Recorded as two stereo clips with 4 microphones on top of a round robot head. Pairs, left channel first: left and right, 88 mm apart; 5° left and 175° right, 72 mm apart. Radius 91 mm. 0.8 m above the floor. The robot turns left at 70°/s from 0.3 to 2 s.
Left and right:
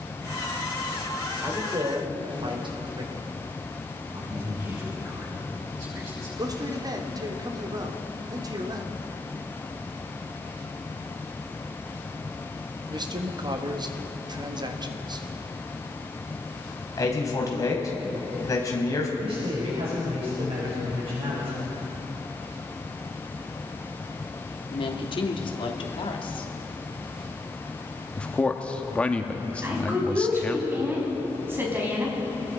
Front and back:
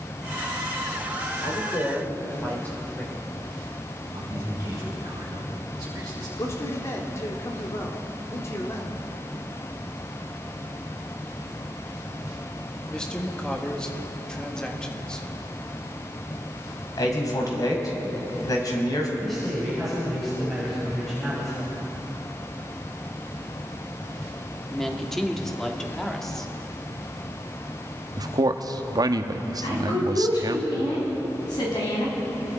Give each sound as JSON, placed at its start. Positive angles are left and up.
{"t": 1.4, "sound": "a man speaking", "azimuth_deg": -25, "distance_m": 4.0}
{"t": 4.1, "sound": "a man speaking", "azimuth_deg": -130, "distance_m": 7.5}
{"t": 6.4, "sound": "a man speaking", "azimuth_deg": -50, "distance_m": 2.5}
{"t": 12.9, "sound": "a man speaking", "azimuth_deg": -70, "distance_m": 1.9}
{"t": 17.0, "sound": "a man speaking", "azimuth_deg": 40, "distance_m": 4.5}
{"t": 19.2, "sound": "a man speaking", "azimuth_deg": -80, "distance_m": 5.5}
{"t": 24.7, "sound": "a woman speaking", "azimuth_deg": 90, "distance_m": 2.5}
{"t": 28.2, "sound": "a man speaking", "azimuth_deg": 165, "distance_m": 1.5}
{"t": 29.6, "sound": "a woman speaking", "azimuth_deg": -25, "distance_m": 5.5}